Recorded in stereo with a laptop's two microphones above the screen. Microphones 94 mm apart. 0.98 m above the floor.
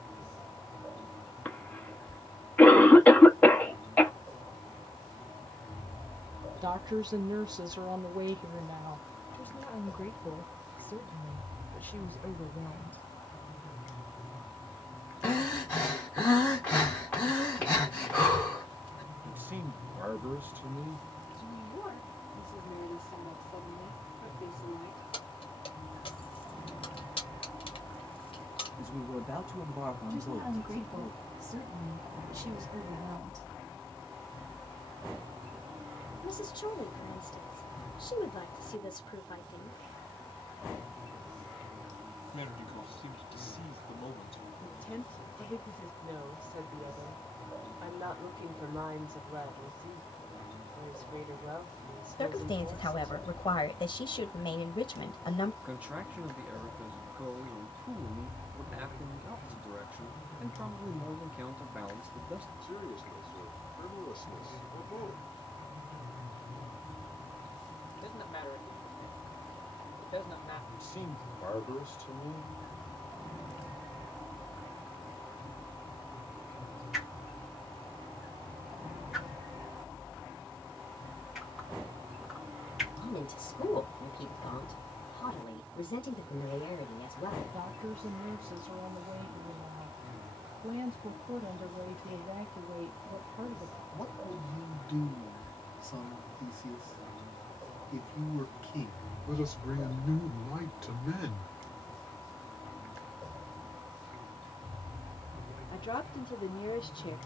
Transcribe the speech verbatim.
Doctors and nurses are on the way here now. She was not ungrateful, certainly, but she was overwhelmed. It seemed barbarous to me. To New York, Missus Mary summed up suddenly, her face alight. As we were about to embark on board, she was not ungrateful, certainly, but she was overwhelmed. Missus Chorley, for instance. She would like to see this proof, I think. Meredith seemed to seize the moment. Intent of exist, no, said the other. I'm not looking for mines of lead or zinc. There is greater wealth in these circumstances, however, required that she should remain in Richmond a number. Contraction of the earth as it goes on cooling would act in the opposite direction and probably more than counterbalance the dust. Seriousness or frivolousness or both. It does not matter if you understand. It does not matter. It seemed barbarous to me. Gone into school, repeated Gaunt, haughtily, resenting the familiarity as well. Doctors and nurses are on the way here now. Plans were put underway to evacuate what part of the... What would you do, son of Theseus, if you were king? Let us bring a new light to men. I dropped into the nearest chair.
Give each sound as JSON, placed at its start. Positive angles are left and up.
{"t": 1.4, "sound": "a cough", "side_deg": 15, "distance_m": 1.0}
{"t": 6.6, "sound": "a woman speaking", "side_deg": -45, "distance_m": 0.6}
{"t": 9.3, "sound": "a woman speaking", "side_deg": 20, "distance_m": 0.6}
{"t": 15.2, "sound": "breathing", "side_deg": 20, "distance_m": 1.3}
{"t": 19.2, "sound": "a man speaking", "side_deg": -20, "distance_m": 0.6}
{"t": 21.4, "sound": "a woman speaking", "side_deg": 30, "distance_m": 1.6}
{"t": 25.1, "sound": "keys jangling", "side_deg": 70, "distance_m": 1.1}
{"t": 28.8, "sound": "a man speaking", "side_deg": -5, "distance_m": 0.7}
{"t": 30.1, "sound": "a woman speaking", "side_deg": -35, "distance_m": 1.5}
{"t": 36.2, "sound": "a woman speaking", "side_deg": 55, "distance_m": 1.4}
{"t": 42.3, "sound": "a man speaking", "side_deg": 75, "distance_m": 1.4}
{"t": 44.6, "sound": "a woman speaking", "side_deg": 15, "distance_m": 0.9}
{"t": 46.0, "sound": "a woman speaking", "side_deg": -60, "distance_m": 1.2}
{"t": 52.2, "sound": "a woman speaking", "side_deg": 65, "distance_m": 0.7}
{"t": 55.6, "sound": "a man speaking", "side_deg": -15, "distance_m": 0.6}
{"t": 62.6, "sound": "a man speaking", "side_deg": 60, "distance_m": 1.7}
{"t": 68.0, "sound": "a man speaking", "side_deg": 65, "distance_m": 1.6}
{"t": 70.7, "sound": "a man speaking", "side_deg": 30, "distance_m": 2.0}
{"t": 76.9, "sound": "a whoosh", "side_deg": 0, "distance_m": 0.9}
{"t": 83.0, "sound": "a woman speaking", "side_deg": 60, "distance_m": 1.4}
{"t": 87.5, "sound": "a woman speaking", "side_deg": -70, "distance_m": 0.7}
{"t": 93.9, "sound": "a man speaking", "side_deg": 25, "distance_m": 1.8}
{"t": 99.3, "sound": "a man speaking", "side_deg": -5, "distance_m": 1.2}
{"t": 105.7, "sound": "a woman speaking", "side_deg": 60, "distance_m": 0.7}